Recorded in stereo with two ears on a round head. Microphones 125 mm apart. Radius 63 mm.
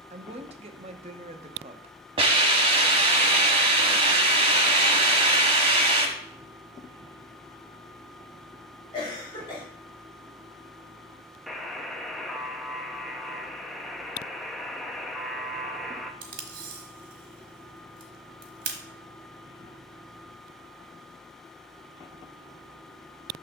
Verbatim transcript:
I'm going to get my dinner at the club.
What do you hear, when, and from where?
0.1 s a woman speaking: 45° right (ahead or behind), 0.8 m
2.2 s a hiss: 40° right (ahead or behind), 1.5 m
8.9 s a cough: 30° left (ahead or behind), 2.5 m
11.5 s a buzzer: centre (ahead or behind), 0.7 m
16.2 s tape being pulled: 65° right (ahead or behind), 1.2 m